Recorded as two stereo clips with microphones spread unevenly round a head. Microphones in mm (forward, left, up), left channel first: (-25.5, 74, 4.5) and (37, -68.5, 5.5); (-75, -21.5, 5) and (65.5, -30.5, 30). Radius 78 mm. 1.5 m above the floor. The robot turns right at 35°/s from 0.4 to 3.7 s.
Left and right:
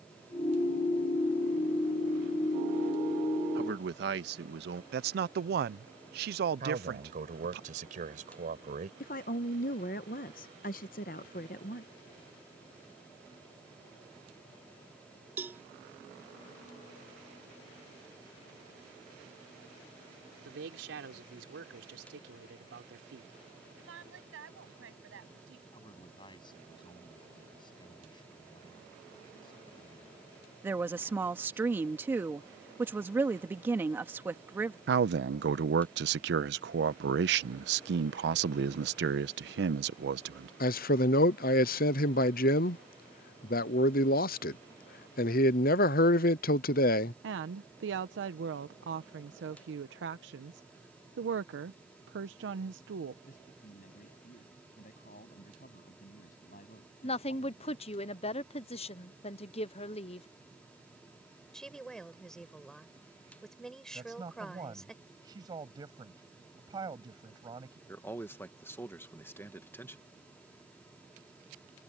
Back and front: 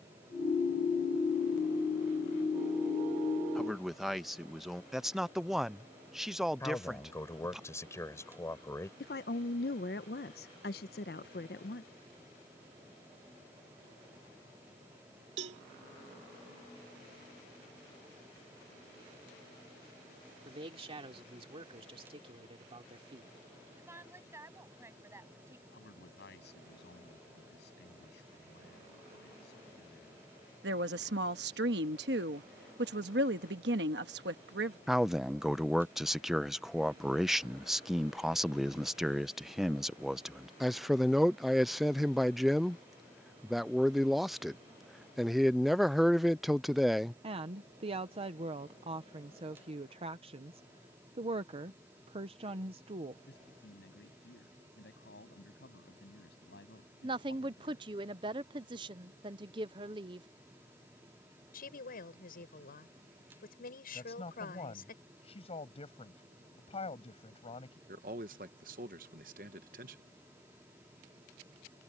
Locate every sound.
3.5 s a man speaking: 95° right; by 4.8 s 90° right
4.9 s a man speaking: 95° right
6.6 s a man speaking: 110° right
9.0 s a woman speaking: 145° left
15.4 s a cowbell: 10° left
20.4 s a man speaking: 55° right
23.8 s a woman speaking: 75° right
25.7 s a man speaking: straight behind
30.6 s a woman speaking: 10° left
34.9 s a man speaking: 90° right
40.6 s a man speaking: 90° left
47.2 s a woman speaking: 55° right
53.2 s a man speaking: 155° left
57.0 s a woman speaking: 60° left
61.5 s a woman speaking: 160° right
63.9 s a man speaking: 135° right
67.9 s a man speaking: 35° left